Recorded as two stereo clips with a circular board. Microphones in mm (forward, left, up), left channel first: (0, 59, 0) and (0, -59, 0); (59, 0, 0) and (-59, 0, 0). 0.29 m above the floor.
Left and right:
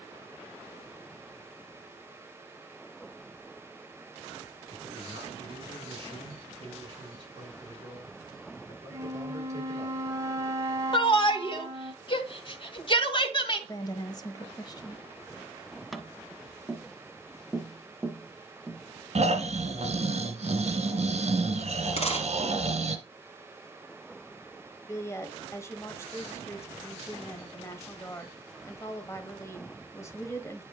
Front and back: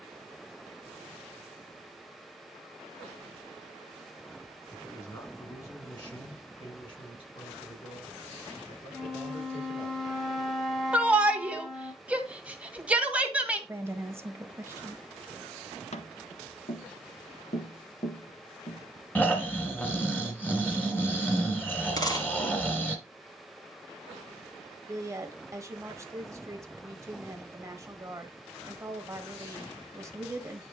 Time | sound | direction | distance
4.7 | a man speaking | 60° right | 3 m
8.9 | a flute | 85° right | 1.2 m
10.9 | a shout | 105° left | 1.8 m
13.7 | a woman speaking | 125° left | 1.2 m
15.9 | tapping | straight ahead | 0.9 m
19.1 | snoring | 75° right | 1.4 m
22.0 | a dropped coin | 60° left | 1.8 m
24.9 | a woman speaking | 140° left | 1.1 m